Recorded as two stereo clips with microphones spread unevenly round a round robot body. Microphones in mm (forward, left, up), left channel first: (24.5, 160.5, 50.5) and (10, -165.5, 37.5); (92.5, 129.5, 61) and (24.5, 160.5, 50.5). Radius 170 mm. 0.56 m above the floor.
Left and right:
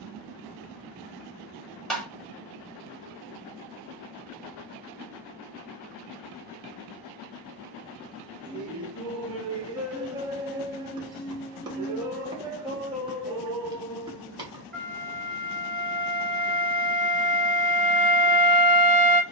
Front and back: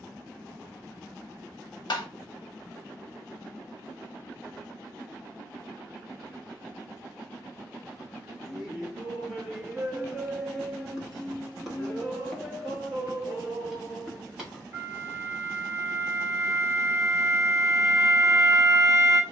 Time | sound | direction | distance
1.9 | tapping | straight ahead | 0.7 m
8.4 | laughter | 150° right | 1.1 m
14.7 | a flute | 175° left | 1.5 m